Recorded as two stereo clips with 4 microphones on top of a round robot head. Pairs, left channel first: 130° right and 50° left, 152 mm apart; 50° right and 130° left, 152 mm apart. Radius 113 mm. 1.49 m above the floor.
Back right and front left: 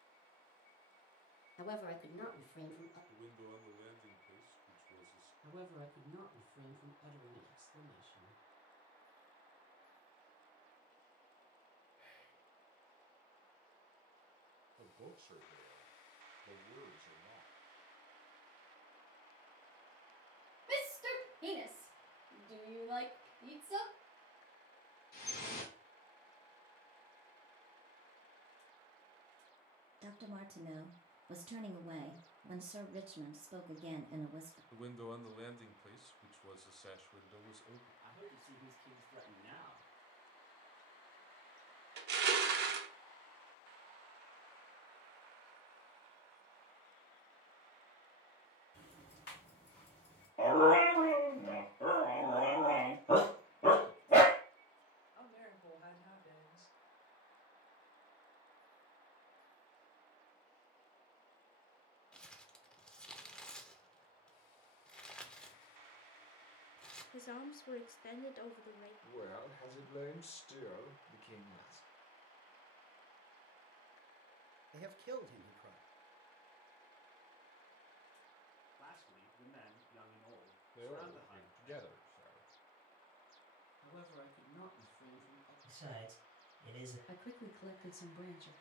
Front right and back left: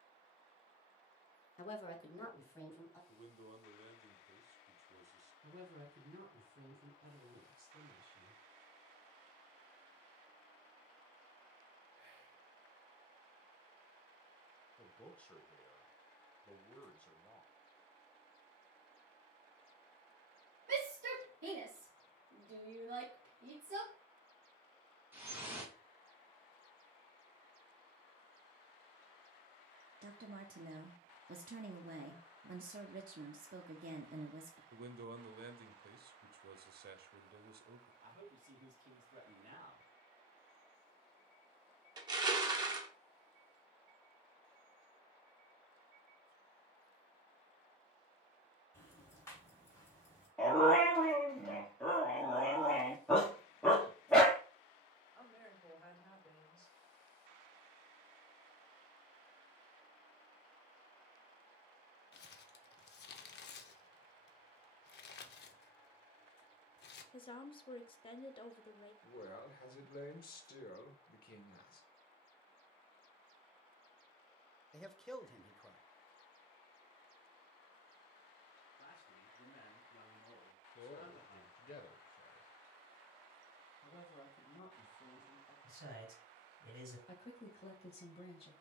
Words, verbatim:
However, I could not refrain from uttering. The window on the landing place, which was a... However, I could not refrain from uttering an exclamation. The books are there. The words are not. Mister Penis, do you like pizza? Doctor Martineau was turning away when Sir Richmond spoke again in a whisper. The window on the landing place, which was a sash window, was open. I hope to see whose king is threatened now. His arms were extended over the railing. Well, has it lain still? The king asked. They have killed him, he cried. Lastly, the men, young and old, stood behind together. However, I could not refrain from... Besides, it is... I quickly collected some branches.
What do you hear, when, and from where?
1.6 s a woman speaking: 90° right, 0.6 m; by 3.0 s 125° right, 2.5 m
3.1 s a man speaking: 85° left, 0.9 m
5.4 s a woman speaking: 110° left, 3 m
12.0 s whispering: 145° left, 1.2 m
14.8 s a man speaking: 30° left, 0.8 m
20.7 s a shout: 120° left, 2 m
25.1 s dripping: 155° right, 1.7 m
30.0 s a woman speaking: 100° left, 0.5 m
34.7 s a man speaking: 140° left, 0.8 m
38.0 s a man speaking: 95° left, 2.5 m
42.0 s crushing: 65° left, 0.7 m
48.7 s ticking: 125° right, 3 m
50.4 s a dog barking: 125° right, 1.0 m
55.1 s a woman speaking: 135° right, 3 m
62.1 s crumpling: 45° right, 0.7 m
67.1 s a woman speaking: 105° right, 0.6 m
69.0 s a man speaking: 80° right, 1.0 m
74.7 s a man speaking: 35° left, 0.7 m
78.8 s a man speaking: 55° right, 1.3 m
80.8 s a man speaking: 60° right, 0.7 m
83.8 s a woman speaking: 110° right, 2 m
85.6 s a man speaking: 110° left, 3 m
87.1 s a woman speaking: 100° right, 1.7 m